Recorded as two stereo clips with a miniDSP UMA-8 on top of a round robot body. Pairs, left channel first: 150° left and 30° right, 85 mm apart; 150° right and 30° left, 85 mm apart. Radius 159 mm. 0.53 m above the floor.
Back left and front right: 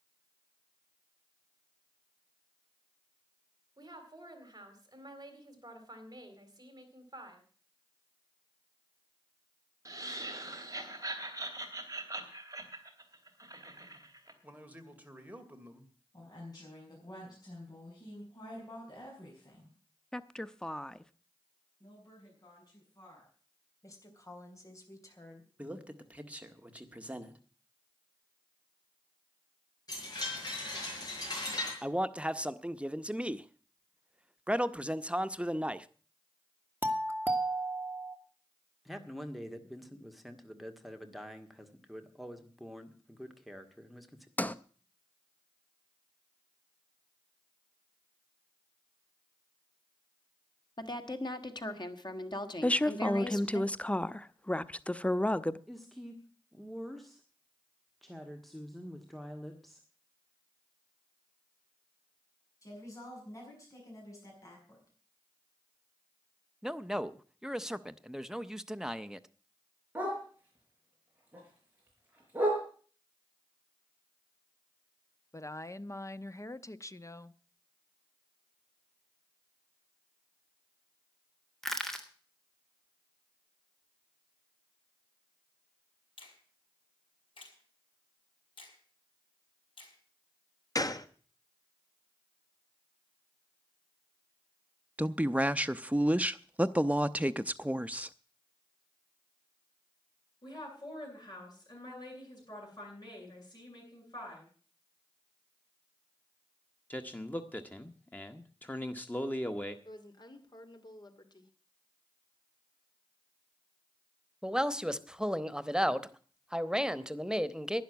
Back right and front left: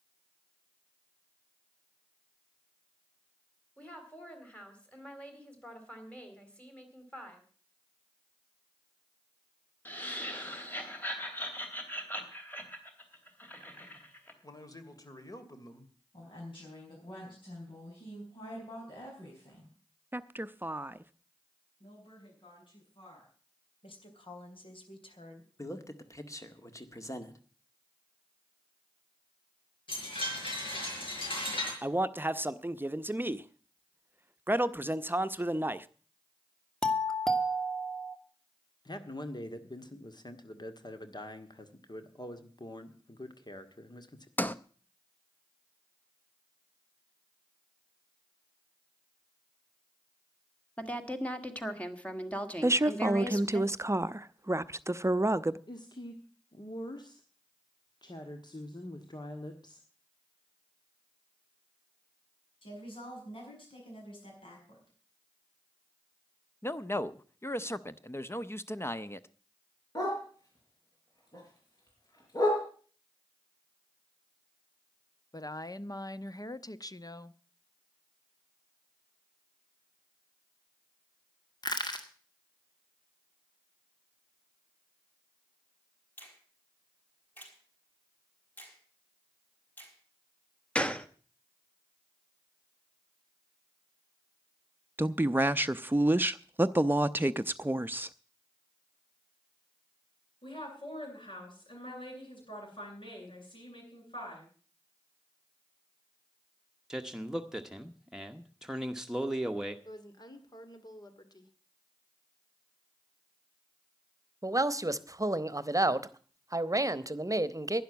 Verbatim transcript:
We have four in the house, and my lady has brought a fine maid, I see, making five. When I was able to reopen them. On entering the Gwent temple, he inquired about everything. Chapter five. Milburn had gone too far. Mister Collins's return. We looked at the picture which he presented. I want to have something given to me. Gretel presents Hans with a knife. It happened one day that Vincent was sent to the bedside of a dying peasant who had always borne a good character and was considered... But that did not deter him from indulging. Fisher followed him to his car, wrapped the fur rug about... Is he worse? Chattered Susan with dry lips. She had resolved never to take another step backward. No, no, you're a serpent, and there's no use denying it. But I and mine are heretics, you know. Don't be rash or foolish. Let the law take its course. We have four in the house, and my lady has brought a fine maid, I see, making five. Chechen looked at him, and, turning slowly away... It was an unpardonable liberty. But whilst he was pulling of it out, I ran to the maid and gave...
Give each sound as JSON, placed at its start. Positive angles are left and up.
{"t": 3.8, "sound": "a woman speaking", "azimuth_deg": -75, "distance_m": 4.0}
{"t": 9.8, "sound": "laughter", "azimuth_deg": -80, "distance_m": 3.0}
{"t": 14.4, "sound": "a man speaking", "azimuth_deg": -100, "distance_m": 2.5}
{"t": 16.1, "sound": "a woman speaking", "azimuth_deg": -170, "distance_m": 5.0}
{"t": 20.1, "sound": "a woman speaking", "azimuth_deg": 75, "distance_m": 0.7}
{"t": 21.8, "sound": "a woman speaking", "azimuth_deg": -170, "distance_m": 6.5}
{"t": 23.8, "sound": "a woman speaking", "azimuth_deg": -160, "distance_m": 3.5}
{"t": 25.6, "sound": "a man speaking", "azimuth_deg": -105, "distance_m": 2.0}
{"t": 29.9, "sound": "a chime", "azimuth_deg": -170, "distance_m": 6.0}
{"t": 31.8, "sound": "a man speaking", "azimuth_deg": 25, "distance_m": 0.9}
{"t": 36.8, "sound": "a doorbell", "azimuth_deg": -75, "distance_m": 1.9}
{"t": 38.9, "sound": "a man speaking", "azimuth_deg": -120, "distance_m": 2.0}
{"t": 44.4, "sound": "a sliding door", "azimuth_deg": -175, "distance_m": 0.9}
{"t": 50.8, "sound": "a woman speaking", "azimuth_deg": 140, "distance_m": 2.0}
{"t": 52.6, "sound": "a woman speaking", "azimuth_deg": 80, "distance_m": 0.8}
{"t": 55.7, "sound": "a woman speaking", "azimuth_deg": -125, "distance_m": 1.8}
{"t": 62.6, "sound": "a woman speaking", "azimuth_deg": -160, "distance_m": 7.5}
{"t": 66.6, "sound": "a man speaking", "azimuth_deg": -110, "distance_m": 0.9}
{"t": 70.0, "sound": "a dog barking", "azimuth_deg": -100, "distance_m": 5.0}
{"t": 75.3, "sound": "a woman speaking", "azimuth_deg": -175, "distance_m": 1.0}
{"t": 81.6, "sound": "crushing", "azimuth_deg": -125, "distance_m": 2.0}
{"t": 86.2, "sound": "a finger snap", "azimuth_deg": 140, "distance_m": 4.5}
{"t": 90.8, "sound": "a gunshot", "azimuth_deg": 140, "distance_m": 1.3}
{"t": 95.0, "sound": "a woman speaking", "azimuth_deg": 15, "distance_m": 0.7}
{"t": 100.4, "sound": "a woman speaking", "azimuth_deg": -170, "distance_m": 10.0}
{"t": 106.9, "sound": "a man speaking", "azimuth_deg": 110, "distance_m": 1.3}
{"t": 109.8, "sound": "a woman speaking", "azimuth_deg": 175, "distance_m": 2.5}
{"t": 114.4, "sound": "a man speaking", "azimuth_deg": 45, "distance_m": 1.1}